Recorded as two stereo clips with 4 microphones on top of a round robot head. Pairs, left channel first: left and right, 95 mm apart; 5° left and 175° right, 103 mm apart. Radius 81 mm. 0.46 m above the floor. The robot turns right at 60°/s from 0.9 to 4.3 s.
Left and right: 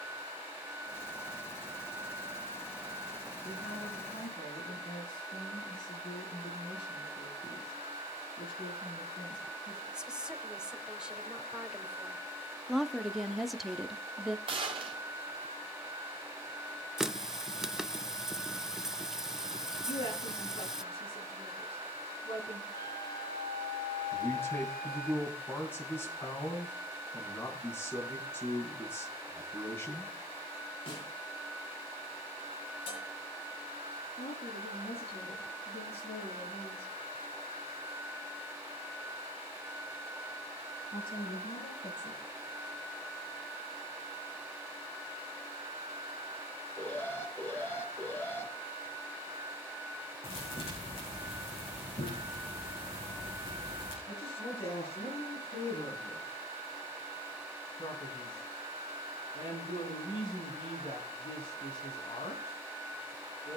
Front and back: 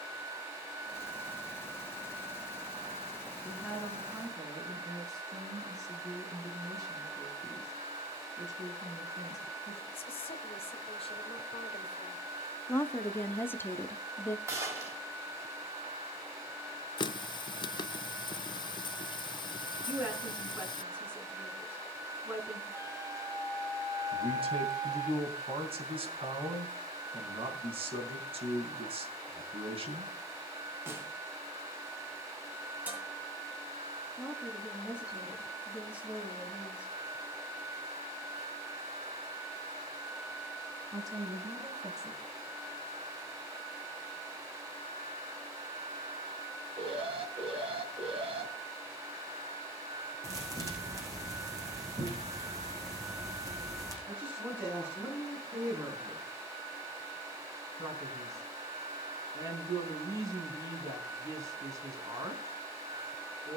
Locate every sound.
3.4 s a woman speaking: 75° left, 7.5 m; by 9.8 s 130° left, 7.5 m
9.9 s a woman speaking: 10° right, 2.5 m
12.7 s a woman speaking: 5° right, 1.0 m
14.5 s a gunshot: 115° right, 3 m
17.0 s a running tap: 5° right, 0.6 m
19.8 s a woman speaking: 115° left, 5.5 m
22.7 s a flute: 130° left, 5 m
24.1 s a man speaking: 160° left, 4.5 m
30.9 s a snare drum: 120° left, 4.5 m
32.9 s dishes clattering: 110° left, 7 m
34.2 s a woman speaking: 105° left, 9 m
40.9 s a woman speaking: 130° left, 7.5 m
46.8 s an alarm: 160° left, 4 m
50.2 s a thud: 130° left, 8 m
54.1 s a man speaking: 110° left, 7 m
57.8 s a man speaking: 130° left, 5.5 m